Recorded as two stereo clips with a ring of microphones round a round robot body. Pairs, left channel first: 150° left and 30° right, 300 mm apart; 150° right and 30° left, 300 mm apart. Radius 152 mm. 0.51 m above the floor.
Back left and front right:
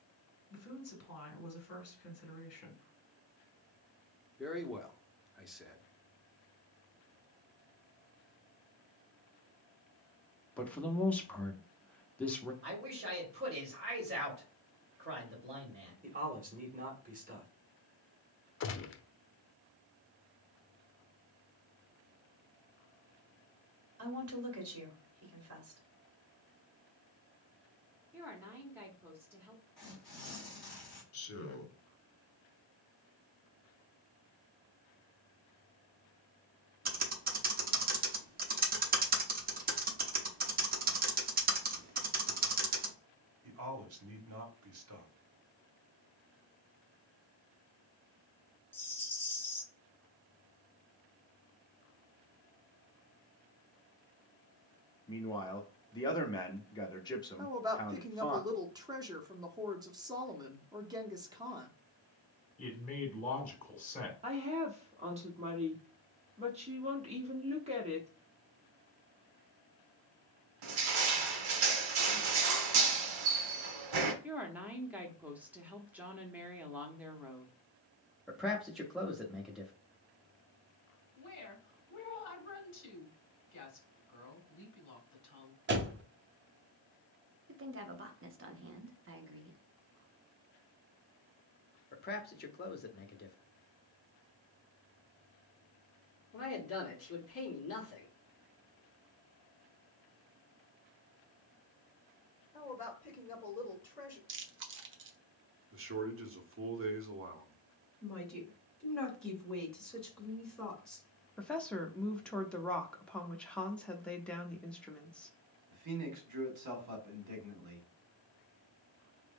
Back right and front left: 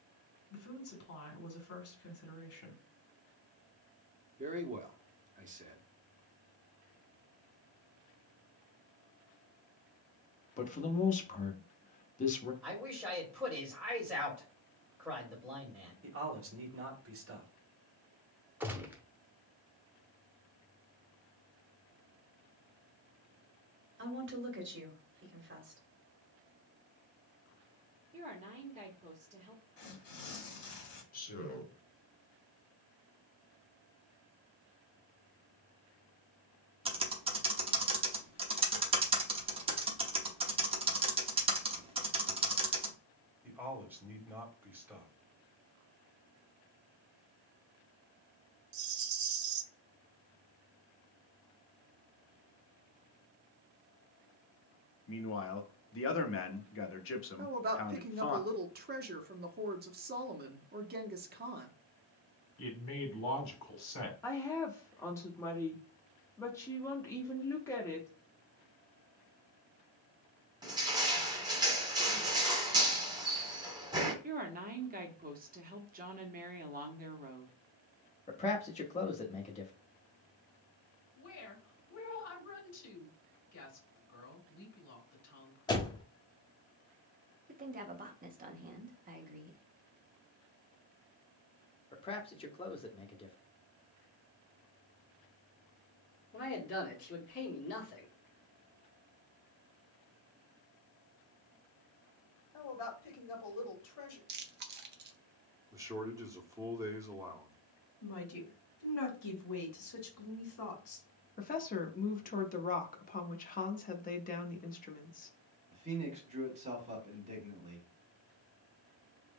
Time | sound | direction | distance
0.5 | a woman speaking | straight behind | 2 m
4.4 | a man speaking | 60° left | 0.7 m
10.6 | a man speaking | 130° right | 0.7 m
12.6 | a man speaking | 50° right | 1.4 m
16.0 | a man speaking | 20° left | 1.5 m
18.6 | a gunshot | 110° left | 0.6 m
24.0 | a woman speaking | 10° right | 1.7 m
28.1 | a woman speaking | 45° left | 1.0 m
29.8 | tearing paper | 125° right | 1.6 m
31.1 | a man speaking | 160° left | 1.1 m
36.9 | typing on a keyboard | 20° right | 0.8 m
43.4 | a man speaking | 50° right | 1.1 m
48.7 | a rattle | 65° left | 0.5 m
55.1 | a man speaking | 140° right | 0.8 m
57.4 | a woman speaking | 35° left | 0.7 m
62.6 | a man speaking | 150° right | 2 m
64.2 | a woman speaking | 75° right | 0.9 m
70.6 | crushing | 45° right | 0.8 m
74.2 | a woman speaking | 50° left | 0.7 m
78.3 | a man speaking | 115° right | 0.8 m
81.2 | a woman speaking | 170° right | 2 m
85.7 | a door slam | 75° right | 0.7 m
87.5 | a woman speaking | 15° right | 0.9 m
91.9 | a man speaking | 155° left | 0.8 m
96.3 | a man speaking | 170° left | 1.9 m
102.5 | a woman speaking | 140° right | 1.7 m
104.3 | chewing | 5° right | 0.6 m
105.7 | a man speaking | 45° right | 1.0 m
108.0 | a woman speaking | 125° right | 1.6 m
111.4 | a woman speaking | 130° right | 0.7 m
115.7 | a man speaking | 35° right | 1.4 m